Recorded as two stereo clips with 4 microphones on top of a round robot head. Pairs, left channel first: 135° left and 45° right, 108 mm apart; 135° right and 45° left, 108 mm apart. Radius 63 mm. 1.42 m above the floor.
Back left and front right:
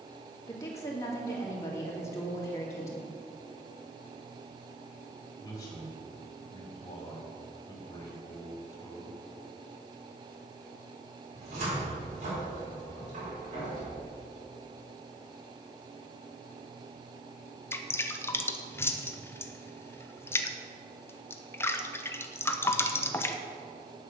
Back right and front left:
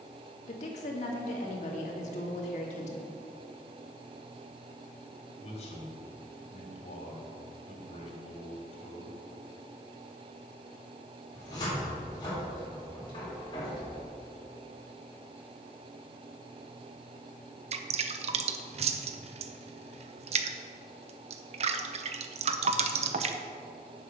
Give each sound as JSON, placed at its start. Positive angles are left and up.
{"t": 0.5, "sound": "a woman speaking", "azimuth_deg": -160, "distance_m": 2.0}
{"t": 5.4, "sound": "a man speaking", "azimuth_deg": -165, "distance_m": 3.0}
{"t": 11.3, "sound": "a cupboard door", "azimuth_deg": -80, "distance_m": 4.0}
{"t": 17.7, "sound": "dripping", "azimuth_deg": 65, "distance_m": 0.8}